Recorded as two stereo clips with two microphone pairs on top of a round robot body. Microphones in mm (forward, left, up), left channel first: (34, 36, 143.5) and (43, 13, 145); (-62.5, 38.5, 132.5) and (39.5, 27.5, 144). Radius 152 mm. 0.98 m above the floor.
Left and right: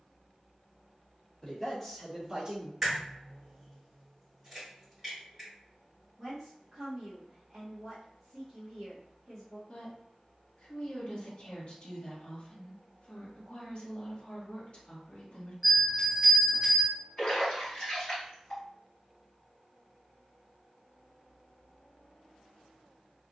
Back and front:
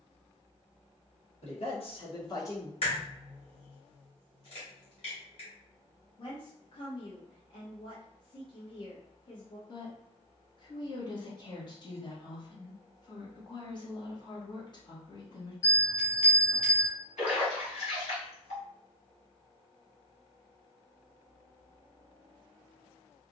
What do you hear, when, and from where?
1.4 s a man speaking: 170° left, 1.6 m; by 2.7 s 115° right, 1.1 m
2.8 s a crack: 155° right, 1.3 m
6.2 s a woman speaking: 150° right, 0.7 m
9.7 s a woman speaking: 135° left, 1.5 m
15.6 s a bell: 160° right, 0.6 m
17.2 s a splash: 165° left, 1.7 m